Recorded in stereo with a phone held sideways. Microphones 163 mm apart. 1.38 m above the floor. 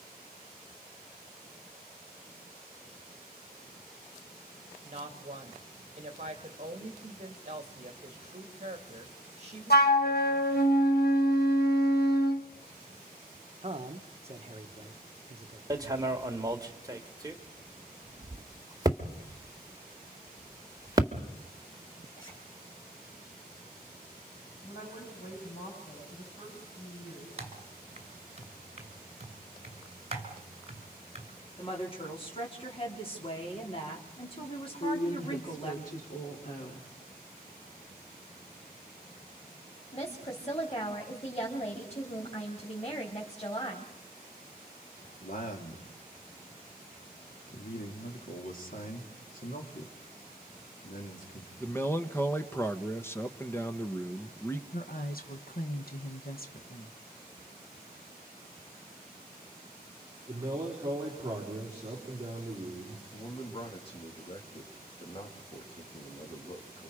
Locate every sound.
4.8 s a woman speaking: 40° right (ahead or behind), 3 m
9.7 s a flute: 75° left (ahead or behind), 1.3 m
13.6 s a man speaking: 40° right (ahead or behind), 1.6 m
15.7 s hammering: 20° right (ahead or behind), 1.8 m
22.1 s a zipper: 30° left (ahead or behind), 6 m
24.6 s a woman speaking: 75° left (ahead or behind), 9 m
27.4 s typing on a keyboard: 40° right (ahead or behind), 3 m
31.6 s a woman speaking: 35° left (ahead or behind), 4 m
34.8 s a woman speaking: 55° left (ahead or behind), 4.5 m
39.9 s a woman speaking: 40° left (ahead or behind), 3 m
45.2 s a man speaking: 55° left (ahead or behind), 3.5 m
51.6 s a man speaking: 15° left (ahead or behind), 1.0 m
54.7 s a woman speaking: 65° left (ahead or behind), 1.2 m
60.3 s a man speaking: 20° right (ahead or behind), 4.5 m
63.1 s a man speaking: 35° left (ahead or behind), 3 m